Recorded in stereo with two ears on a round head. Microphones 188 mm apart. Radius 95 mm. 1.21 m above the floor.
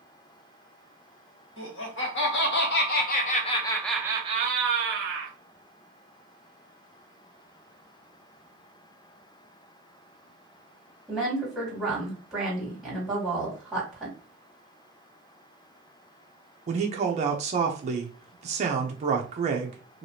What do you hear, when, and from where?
1.6 s laughter: 60° left (ahead or behind), 1.7 m; by 5.3 s 65° right (ahead or behind), 1.0 m
11.1 s a woman speaking: centre (ahead or behind), 1.8 m
16.7 s a man speaking: 30° right (ahead or behind), 0.5 m